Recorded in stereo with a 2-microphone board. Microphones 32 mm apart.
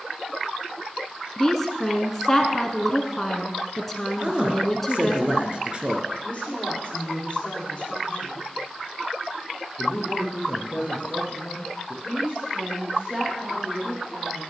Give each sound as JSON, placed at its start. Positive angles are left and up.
{"t": 1.4, "sound": "a woman speaking", "side_deg": 10, "distance_m": 1.5}
{"t": 4.2, "sound": "a man speaking", "side_deg": -30, "distance_m": 1.7}
{"t": 6.2, "sound": "a woman speaking", "side_deg": 35, "distance_m": 7.0}
{"t": 9.8, "sound": "a man speaking", "side_deg": 55, "distance_m": 5.0}
{"t": 12.0, "sound": "a woman speaking", "side_deg": -20, "distance_m": 5.0}